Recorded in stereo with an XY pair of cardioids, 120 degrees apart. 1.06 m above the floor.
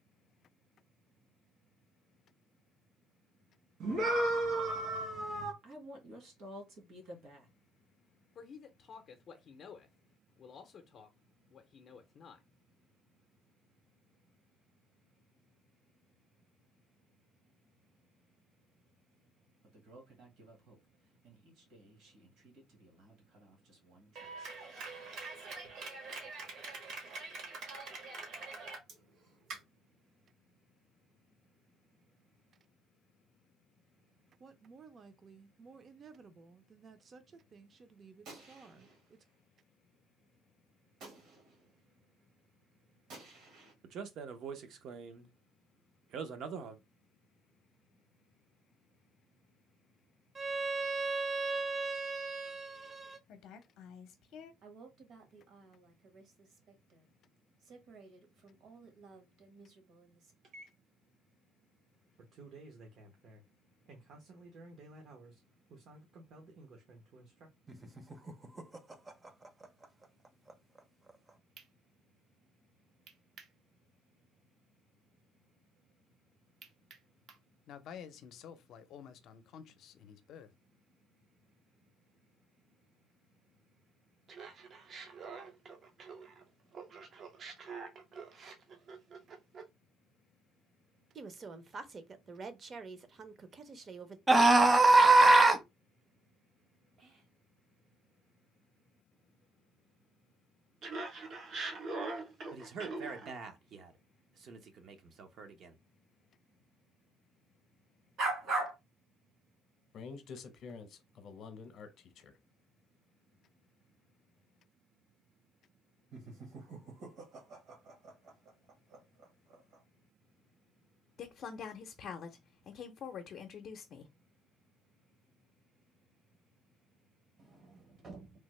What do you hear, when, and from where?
3.8 s a scream: 65° right, 1.8 m; by 5.5 s 35° right, 0.9 m
5.6 s a woman speaking: 65° right, 1.7 m
8.3 s a man speaking: 45° left, 0.5 m
19.6 s a man speaking: 70° right, 1.6 m
24.1 s a clap: 70° right, 1.2 m
28.9 s a pop: 70° right, 1.5 m
34.4 s a woman speaking: 40° right, 0.6 m
38.2 s a gunshot: 70° right, 1.4 m
43.8 s a man speaking: 65° right, 0.7 m
50.4 s a violin: 30° right, 0.7 m
53.3 s a woman speaking: 70° left, 0.6 m
54.6 s a woman speaking: 65° right, 1.2 m
60.4 s a microwave: 65° right, 1.1 m
62.2 s a man speaking: 60° right, 0.8 m
67.7 s laughter: 25° right, 0.6 m
71.6 s cutlery clinking: 60° right, 0.6 m
77.7 s a man speaking: 65° left, 0.6 m
84.3 s laughter: 50° right, 0.5 m
91.2 s a woman speaking: 35° right, 0.6 m
94.3 s a scream: 20° right, 0.7 m
97.0 s whispering: 45° right, 0.6 m
100.8 s laughter: 65° right, 1.8 m
102.5 s a man speaking: 55° right, 0.6 m
108.2 s a dog barking: 60° right, 1.7 m
109.9 s a man speaking: 55° left, 0.8 m
116.1 s laughter: 65° right, 1.3 m
121.2 s a woman speaking: 50° left, 0.5 m
127.4 s a sliding door: 40° right, 0.8 m